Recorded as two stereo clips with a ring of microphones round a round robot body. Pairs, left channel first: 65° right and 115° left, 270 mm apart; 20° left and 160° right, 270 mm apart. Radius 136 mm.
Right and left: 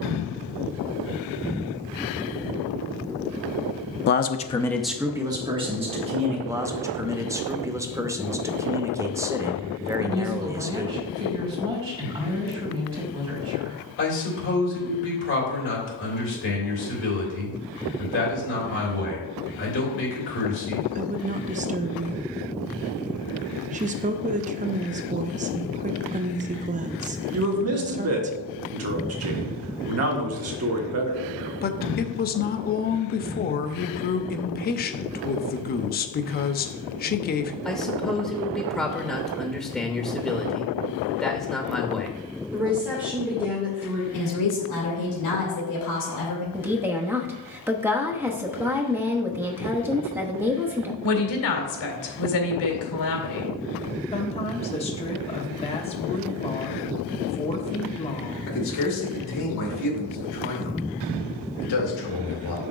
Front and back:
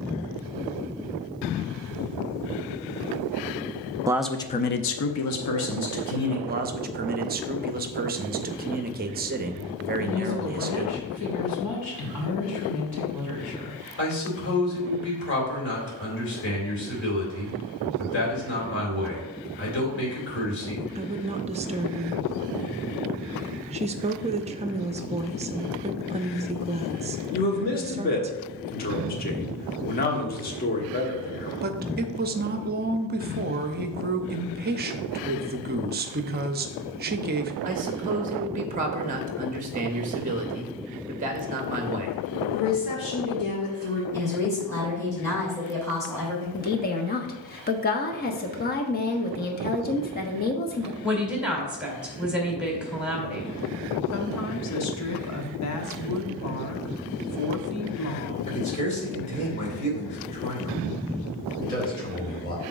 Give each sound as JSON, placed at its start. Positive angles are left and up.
{"t": 4.1, "sound": "a man speaking", "azimuth_deg": -90, "distance_m": 0.5}
{"t": 6.5, "sound": "a man speaking", "azimuth_deg": -175, "distance_m": 0.7}
{"t": 10.0, "sound": "a woman speaking", "azimuth_deg": 40, "distance_m": 3.0}
{"t": 14.0, "sound": "a man speaking", "azimuth_deg": -25, "distance_m": 3.5}
{"t": 20.9, "sound": "a woman speaking", "azimuth_deg": 155, "distance_m": 0.6}
{"t": 27.3, "sound": "a man speaking", "azimuth_deg": 80, "distance_m": 1.4}
{"t": 31.6, "sound": "a woman speaking", "azimuth_deg": -115, "distance_m": 0.7}
{"t": 37.6, "sound": "a man speaking", "azimuth_deg": -150, "distance_m": 0.8}
{"t": 42.5, "sound": "a woman speaking", "azimuth_deg": 30, "distance_m": 1.7}
{"t": 44.1, "sound": "a woman speaking", "azimuth_deg": -55, "distance_m": 2.5}
{"t": 46.5, "sound": "a woman speaking", "azimuth_deg": 35, "distance_m": 1.0}
{"t": 51.0, "sound": "a woman speaking", "azimuth_deg": -70, "distance_m": 2.0}
{"t": 54.1, "sound": "a woman speaking", "azimuth_deg": 0, "distance_m": 1.2}
{"t": 58.5, "sound": "a man speaking", "azimuth_deg": -40, "distance_m": 2.5}
{"t": 61.6, "sound": "a man speaking", "azimuth_deg": -50, "distance_m": 4.0}